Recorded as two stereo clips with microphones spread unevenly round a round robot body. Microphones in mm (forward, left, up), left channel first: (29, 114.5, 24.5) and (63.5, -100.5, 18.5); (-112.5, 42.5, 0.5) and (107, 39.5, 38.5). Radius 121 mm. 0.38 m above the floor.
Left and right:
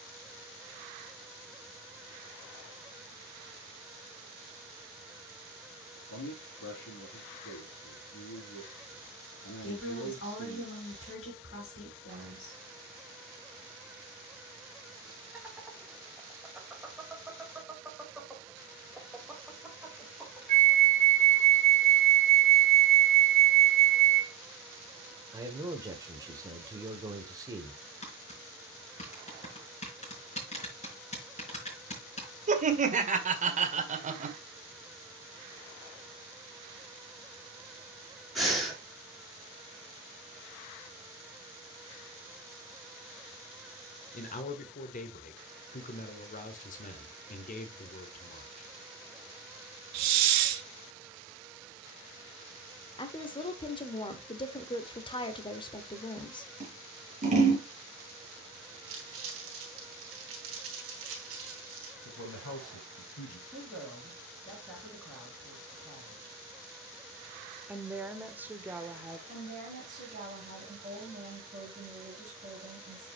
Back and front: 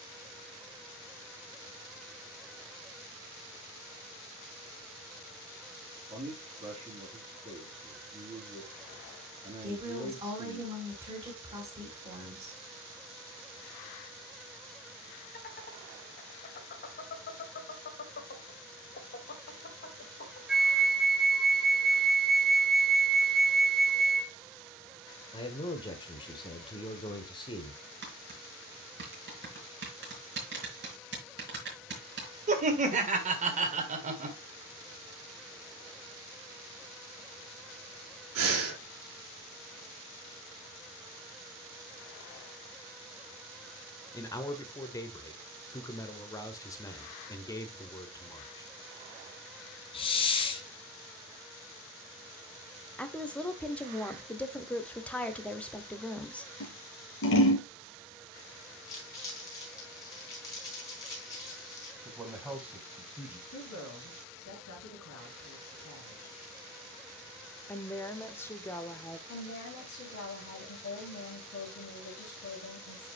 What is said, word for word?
On the expression of his face as he was lifted, and I Gabriel was already seeing... among the turgid prostate forms. I have no objection, she said, to your going to see him. An hour before daybreak, Cucamettle aroused his men and gave the word to march. Shh! After this little pinch of warmth, the different groups retired to their respective rooms. When the house was completed, two girls stepped up to the crowd close to Chad. And there met Sir Galahad. And there met Sir Galahad, an old man clothed in religious clothing and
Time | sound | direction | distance
6.0 | a man speaking | 70° left | 4.5 m
9.6 | a woman speaking | 65° left | 5.5 m
15.3 | laughter | 165° right | 2 m
20.5 | a flute | 105° right | 0.7 m
25.3 | a man speaking | 145° right | 1.3 m
28.0 | tapping | 40° left | 4.5 m
32.5 | laughter | 55° right | 1.7 m
38.4 | breathing | 10° left | 3 m
44.1 | a man speaking | 130° left | 1.0 m
49.9 | a hiss | 110° right | 0.9 m
53.0 | a woman speaking | 130° left | 1.0 m
56.6 | scissors | 140° right | 2.5 m
58.9 | crumpling | 110° right | 4 m
62.0 | a man speaking | 85° left | 2.5 m
63.5 | a woman speaking | 175° right | 4.5 m
67.7 | a woman speaking | 150° right | 0.8 m
69.3 | a woman speaking | 140° right | 3.5 m